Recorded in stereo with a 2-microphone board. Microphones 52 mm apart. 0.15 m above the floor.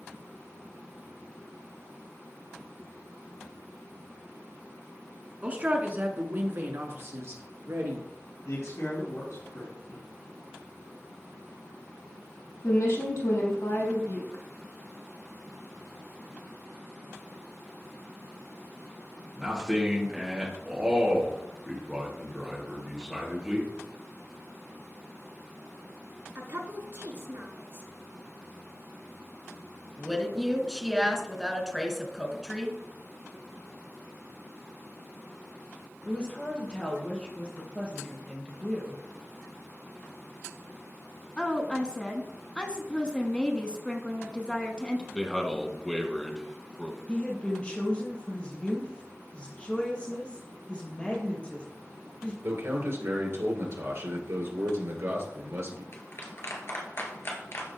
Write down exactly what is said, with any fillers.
Ghost Rock is at the Wind Vane offices, ready. The experiment works perfectly. Submission to an implied rebuke. Nothing at all, replied the driver decidedly. A couple of taste nods. Wouldn't you? She asked without a trace of coquetry. It was hard to tell which was the pleasanter thing to do. Oh, I said, I suppose there may be a sprinkling of desire to enter. They huddled, wavered, broke. He had been chosen for his youth, his joyousness, his magnetism. His... Though Countess Mary told Natasha that those words in the gospel must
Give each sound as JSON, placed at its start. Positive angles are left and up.
{"t": 5.4, "sound": "a man speaking", "side_deg": -25, "distance_m": 1.3}
{"t": 8.4, "sound": "a man speaking", "side_deg": 70, "distance_m": 4.0}
{"t": 12.6, "sound": "a woman speaking", "side_deg": 75, "distance_m": 4.0}
{"t": 19.4, "sound": "a man speaking", "side_deg": -15, "distance_m": 3.0}
{"t": 26.4, "sound": "a woman speaking", "side_deg": -50, "distance_m": 2.0}
{"t": 30.0, "sound": "a woman speaking", "side_deg": -5, "distance_m": 1.3}
{"t": 36.0, "sound": "a woman speaking", "side_deg": 20, "distance_m": 3.5}
{"t": 41.4, "sound": "a woman speaking", "side_deg": 20, "distance_m": 1.0}
{"t": 45.1, "sound": "a man speaking", "side_deg": 10, "distance_m": 1.1}
{"t": 47.1, "sound": "a woman speaking", "side_deg": 20, "distance_m": 3.5}
{"t": 52.4, "sound": "a man speaking", "side_deg": -60, "distance_m": 2.5}
{"t": 55.9, "sound": "a clap", "side_deg": 50, "distance_m": 2.0}